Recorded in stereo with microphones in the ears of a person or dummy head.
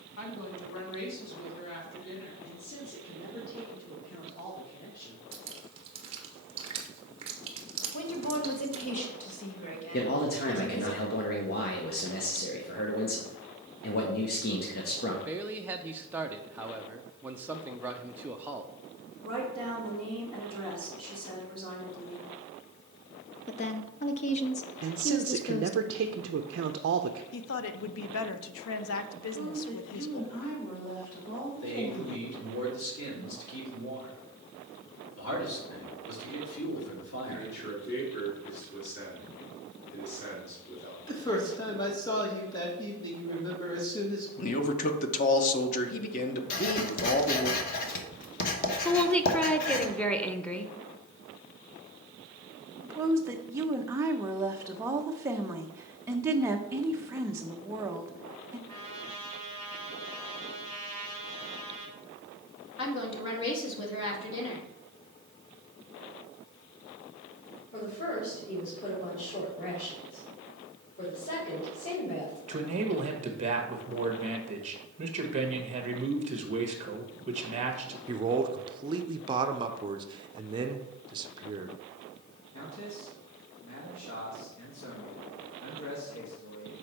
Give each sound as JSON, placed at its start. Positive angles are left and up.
{"t": 0.2, "sound": "a woman speaking", "side_deg": 70, "distance_m": 1.9}
{"t": 2.4, "sound": "a man speaking", "side_deg": 55, "distance_m": 3.0}
{"t": 5.3, "sound": "dripping", "side_deg": -30, "distance_m": 0.9}
{"t": 7.9, "sound": "a woman speaking", "side_deg": 35, "distance_m": 1.3}
{"t": 9.9, "sound": "a man speaking", "side_deg": 45, "distance_m": 0.8}
{"t": 15.2, "sound": "a man speaking", "side_deg": -10, "distance_m": 0.5}
{"t": 19.2, "sound": "a woman speaking", "side_deg": 25, "distance_m": 2.0}
{"t": 23.5, "sound": "a woman speaking", "side_deg": 30, "distance_m": 0.6}
{"t": 24.8, "sound": "a man speaking", "side_deg": -60, "distance_m": 0.5}
{"t": 27.3, "sound": "a woman speaking", "side_deg": 80, "distance_m": 0.6}
{"t": 29.2, "sound": "a woman speaking", "side_deg": 45, "distance_m": 3.5}
{"t": 31.6, "sound": "a man speaking", "side_deg": 70, "distance_m": 2.5}
{"t": 37.2, "sound": "a man speaking", "side_deg": 60, "distance_m": 2.5}
{"t": 41.1, "sound": "a man speaking", "side_deg": 15, "distance_m": 1.5}
{"t": 44.4, "sound": "a man speaking", "side_deg": 40, "distance_m": 0.8}
{"t": 46.5, "sound": "writing", "side_deg": 45, "distance_m": 1.0}
{"t": 48.9, "sound": "a woman speaking", "side_deg": 5, "distance_m": 0.7}
{"t": 52.8, "sound": "a woman speaking", "side_deg": -15, "distance_m": 0.7}
{"t": 58.7, "sound": "a trumpet", "side_deg": 20, "distance_m": 1.6}
{"t": 62.8, "sound": "a woman speaking", "side_deg": 70, "distance_m": 1.9}
{"t": 67.7, "sound": "a woman speaking", "side_deg": 45, "distance_m": 3.0}
{"t": 72.5, "sound": "a man speaking", "side_deg": -40, "distance_m": 1.1}
{"t": 78.1, "sound": "a man speaking", "side_deg": -25, "distance_m": 0.5}
{"t": 82.5, "sound": "a man speaking", "side_deg": 80, "distance_m": 1.4}